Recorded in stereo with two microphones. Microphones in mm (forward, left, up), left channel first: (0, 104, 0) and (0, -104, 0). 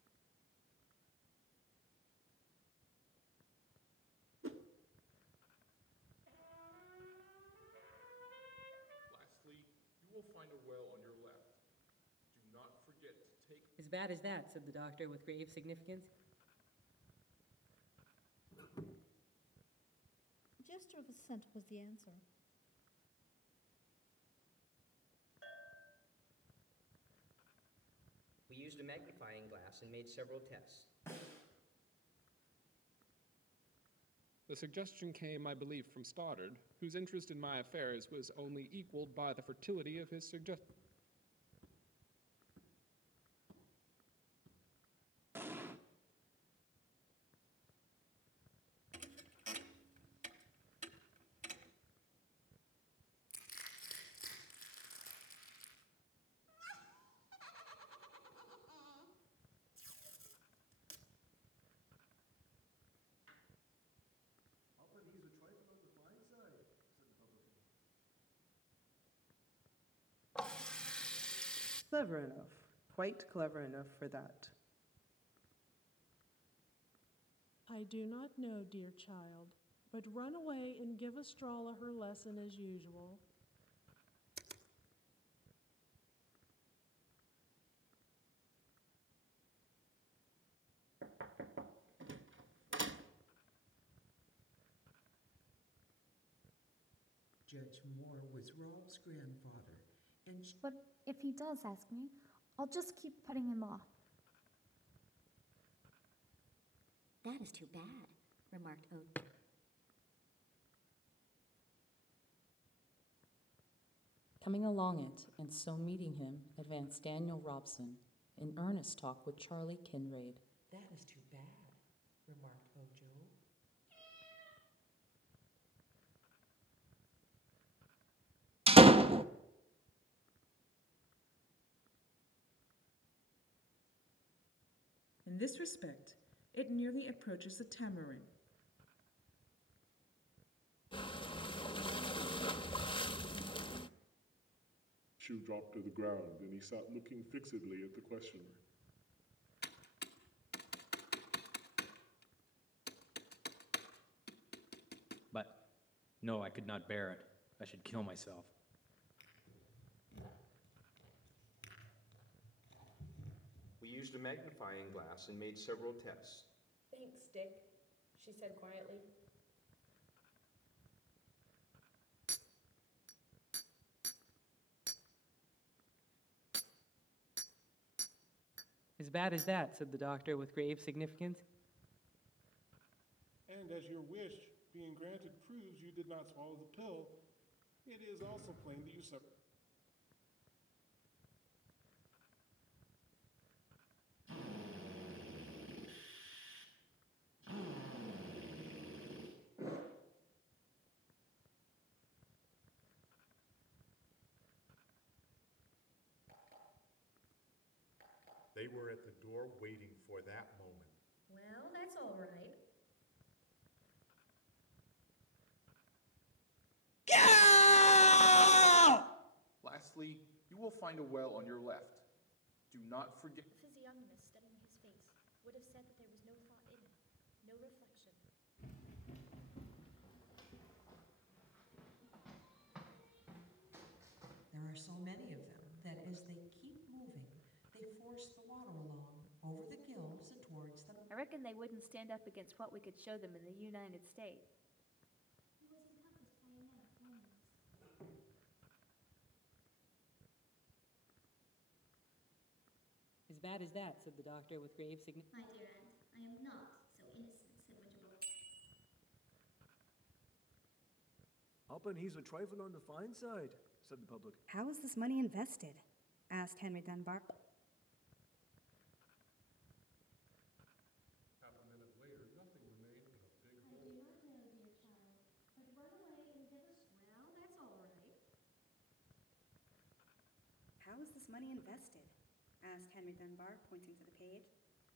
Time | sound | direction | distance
4.4 | a whoosh | 70° right (ahead or behind) | 1.3 m
6.3 | a trumpet | 60° right (ahead or behind) | 6 m
9.1 | a man speaking | 70° right (ahead or behind) | 3 m
13.8 | a man speaking | 55° right (ahead or behind) | 1.3 m
18.5 | a squeak | 20° left (ahead or behind) | 1.3 m
20.6 | a woman speaking | 35° left (ahead or behind) | 1.0 m
25.4 | a bell | 65° left (ahead or behind) | 3 m
28.5 | a man speaking | 50° right (ahead or behind) | 2.5 m
31.1 | a snare drum | 10° left (ahead or behind) | 7.5 m
34.5 | a man speaking | 40° right (ahead or behind) | 0.5 m
40.7 | footsteps | 65° right (ahead or behind) | 4 m
45.4 | an explosion | 10° right (ahead or behind) | 1.2 m
48.9 | a thud | 35° right (ahead or behind) | 1.1 m
53.3 | crushing | 40° left (ahead or behind) | 8 m
56.5 | laughter | 75° right (ahead or behind) | 6.5 m
59.8 | tape being pulled | 75° right (ahead or behind) | 1.7 m
63.3 | a squeak | 80° right | 2.5 m
64.8 | a man speaking | 75° right (ahead or behind) | 4.5 m
70.3 | a running tap | 5° left (ahead or behind) | 0.8 m
71.9 | a woman speaking | 10° right (ahead or behind) | 1.0 m
77.7 | a woman speaking | 25° left (ahead or behind) | 0.6 m
84.4 | a finger snap | 50° right (ahead or behind) | 1.4 m
91.0 | knocking | 65° right (ahead or behind) | 0.8 m
97.5 | a woman speaking | 70° left (ahead or behind) | 1.9 m
100.6 | a woman speaking | 15° right (ahead or behind) | 0.7 m
107.2 | a woman speaking | 50° right (ahead or behind) | 1.2 m
109.2 | a drawer | 10° left (ahead or behind) | 0.7 m
114.4 | a woman speaking | 25° left (ahead or behind) | 0.9 m
120.7 | a woman speaking | 40° right (ahead or behind) | 3 m
123.9 | a cat meowing | 5° left (ahead or behind) | 9.5 m
128.7 | a door slam | 25° right (ahead or behind) | 0.8 m
135.3 | a woman speaking | 65° left (ahead or behind) | 1.1 m
140.9 | breathing | 20° left (ahead or behind) | 0.7 m
145.2 | a man speaking | 60° right (ahead or behind) | 1.8 m
149.6 | typing on a keyboard | 50° left (ahead or behind) | 1.0 m
155.3 | a man speaking | 5° left (ahead or behind) | 0.7 m
159.2 | a drawer | 55° left (ahead or behind) | 7.5 m
163.8 | a man speaking | 20° left (ahead or behind) | 2.5 m
166.9 | a woman speaking | 30° right (ahead or behind) | 4 m
172.3 | a clink | 60° right (ahead or behind) | 0.7 m
179.0 | a man speaking | 5° right (ahead or behind) | 0.7 m
183.5 | a man speaking | 30° right (ahead or behind) | 2 m
188.2 | an explosion | 60° left (ahead or behind) | 2.5 m
194.3 | a drill | 70° right (ahead or behind) | 7.5 m
199.6 | a thud | 15° right (ahead or behind) | 8.5 m
206.3 | an alarm clock | 40° right (ahead or behind) | 9 m
208.6 | a man speaking | 65° left (ahead or behind) | 1.9 m
211.3 | a woman speaking | 60° left (ahead or behind) | 3.5 m
217.1 | a scream | 30° left (ahead or behind) | 0.9 m
219.6 | a man speaking | 15° left (ahead or behind) | 2 m
223.5 | a woman speaking | 75° right (ahead or behind) | 3 m
228.6 | running footsteps | 40° left (ahead or behind) | 5 m
234.5 | a woman speaking | 60° right (ahead or behind) | 5.5 m
241.1 | a woman speaking | 5° right (ahead or behind) | 1.2 m
245.6 | a woman speaking | 80° right | 6.5 m
247.7 | a squeak | 5° left (ahead or behind) | 8 m
253.3 | a man speaking | 25° left (ahead or behind) | 0.8 m
255.3 | a woman speaking | 55° left (ahead or behind) | 8.5 m
258.2 | a bicycle bell | 45° right (ahead or behind) | 7.5 m
261.7 | a man speaking | 5° left (ahead or behind) | 1.0 m
264.5 | a woman speaking | 40° right (ahead or behind) | 0.8 m
267.3 | a pop | 60° left (ahead or behind) | 0.7 m
271.4 | a man speaking | 65° right (ahead or behind) | 4.5 m
273.6 | a woman speaking | 20° left (ahead or behind) | 8 m
276.9 | a woman speaking | 75° right (ahead or behind) | 7.5 m
280.8 | a woman speaking | 45° left (ahead or behind) | 2.0 m